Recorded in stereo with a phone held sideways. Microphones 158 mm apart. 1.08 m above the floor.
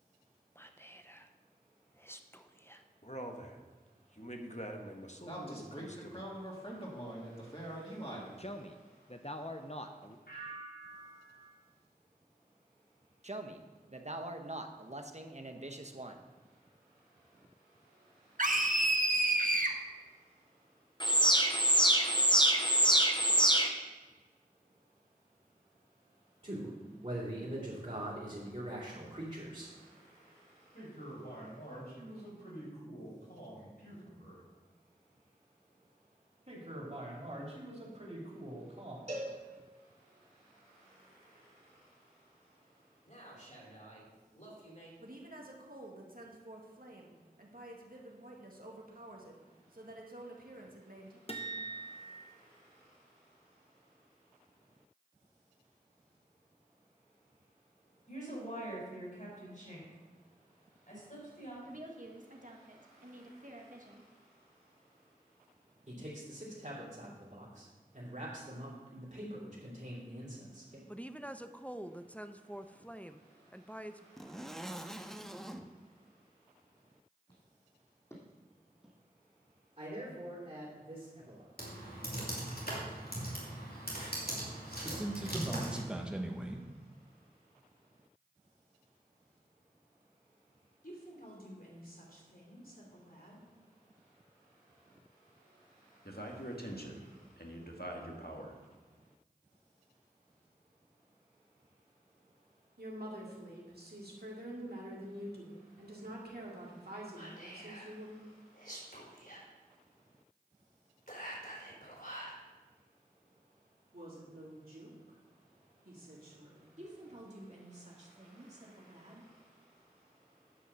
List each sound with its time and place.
0.6 s whispering: 15° left (ahead or behind), 0.7 m
3.0 s a man speaking: 45° left (ahead or behind), 1.0 m
5.3 s a man speaking: 35° left (ahead or behind), 2 m
8.4 s a man speaking: 40° left (ahead or behind), 0.6 m
10.3 s a bell: 80° left, 2.5 m
13.2 s a man speaking: 45° right (ahead or behind), 0.9 m
18.4 s a scream: 55° right (ahead or behind), 1.3 m
21.0 s an alarm: 30° left (ahead or behind), 0.9 m
26.4 s a man speaking: 45° right (ahead or behind), 2.5 m
30.7 s a man speaking: 85° left, 5 m
36.5 s a man speaking: 40° right (ahead or behind), 3 m
39.1 s a cowbell: 45° right (ahead or behind), 3 m
43.0 s a man speaking: 50° left (ahead or behind), 3.5 m
45.0 s a woman speaking: 65° right (ahead or behind), 1.8 m
51.3 s a guitar: 40° left (ahead or behind), 0.9 m
58.1 s a woman speaking: 55° left (ahead or behind), 4.5 m
61.6 s a woman speaking: 55° right (ahead or behind), 1.6 m
65.9 s a man speaking: 50° right (ahead or behind), 3 m
70.9 s a woman speaking: 10° left (ahead or behind), 0.5 m
74.2 s a zipper: 5° left (ahead or behind), 0.6 m
77.3 s footsteps: 35° left (ahead or behind), 3.5 m; by 79.0 s 5° right (ahead or behind), 2.5 m
79.8 s a man speaking: 45° right (ahead or behind), 3.5 m
81.6 s typing on a keyboard: 75° left (ahead or behind), 2.5 m
84.8 s a man speaking: 5° right (ahead or behind), 1.3 m
90.8 s a woman speaking: 65° left (ahead or behind), 2.5 m
96.0 s a man speaking: 80° left, 1.6 m
102.8 s a woman speaking: 85° right, 2 m
107.1 s whispering: 65° left (ahead or behind), 4.5 m
113.9 s a woman speaking: 70° right (ahead or behind), 3 m
116.8 s a woman speaking: 45° right (ahead or behind), 2.5 m